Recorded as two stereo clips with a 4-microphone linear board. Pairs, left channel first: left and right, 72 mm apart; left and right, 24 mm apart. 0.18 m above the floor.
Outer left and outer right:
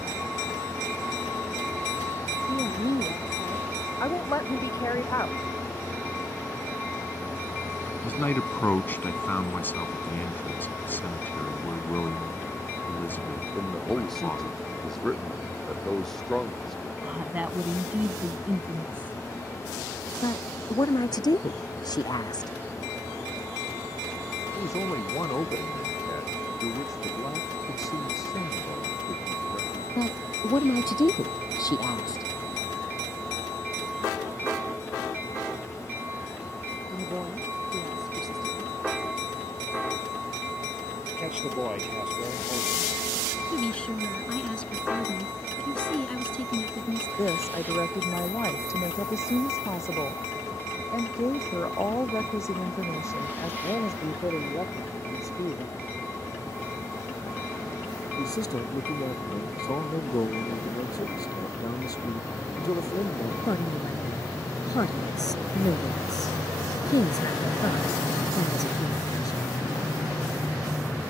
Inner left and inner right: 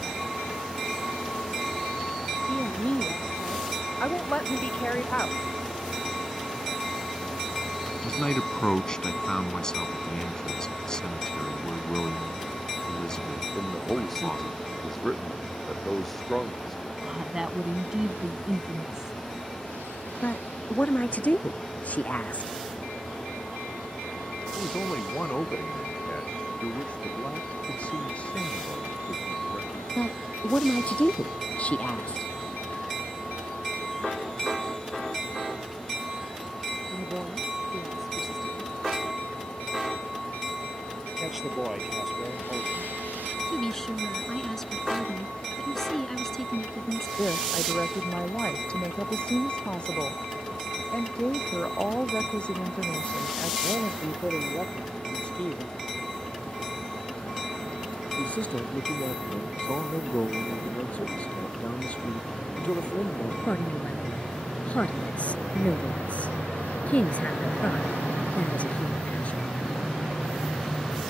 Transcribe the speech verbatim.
I won't let him be carried out. As night approached, I found myself at the entrance of the cemetery where William, Elizabeth, in the Holy Scripture is written that those strong ah, that would indeed be infamous. But what am I to do? She asked. There's only one opening in the head through which the black could see the same bone could be corrected. But what am I to do? She asked. The boy, Casper. To be sure, I asked for pardon, but you see, I was taken up with Miss. This I directed my wife to make up as soon as possible, and gave her all requisite information, as well as the further record of Miss Stephen. The assistant looking at her saw her go in the red six down the street until the slim boy. Pardon me, my lord. Pardons, no words. Kings have their thoughts, and as a king.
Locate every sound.
2.5 s a woman speaking: 50° left (ahead or behind)
4.0 s a woman speaking: 50° left (ahead or behind)
8.0 s a man speaking: 30° left (ahead or behind)
13.5 s a man speaking: 5° left (ahead or behind)
17.0 s a woman speaking: 25° right (ahead or behind)
20.2 s a woman speaking: 75° left (ahead or behind)
24.6 s a man speaking: 55° left (ahead or behind)
29.9 s a woman speaking: 60° left (ahead or behind)
36.9 s a woman speaking: centre (ahead or behind)
41.2 s a man speaking: 10° right (ahead or behind)
43.5 s a woman speaking: 15° left (ahead or behind)
47.2 s a woman speaking: 45° left (ahead or behind)
53.6 s a man speaking: 50° left (ahead or behind)
58.2 s a man speaking: 60° left (ahead or behind)
63.5 s a woman speaking: 65° left (ahead or behind)